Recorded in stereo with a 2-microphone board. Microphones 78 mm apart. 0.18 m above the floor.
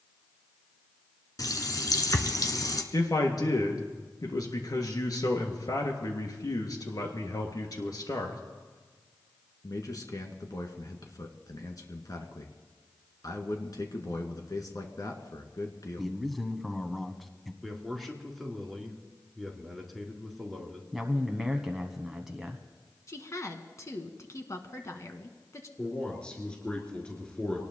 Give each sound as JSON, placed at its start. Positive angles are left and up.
{"t": 1.4, "sound": "a running tap", "side_deg": 50, "distance_m": 1.3}
{"t": 2.9, "sound": "a man speaking", "side_deg": 55, "distance_m": 2.5}
{"t": 9.6, "sound": "a man speaking", "side_deg": 50, "distance_m": 2.0}
{"t": 16.0, "sound": "a man speaking", "side_deg": 0, "distance_m": 1.1}
{"t": 17.6, "sound": "a man speaking", "side_deg": 0, "distance_m": 2.5}
{"t": 20.9, "sound": "a man speaking", "side_deg": -5, "distance_m": 1.1}
{"t": 23.1, "sound": "a woman speaking", "side_deg": 40, "distance_m": 1.6}
{"t": 25.8, "sound": "a man speaking", "side_deg": 15, "distance_m": 3.0}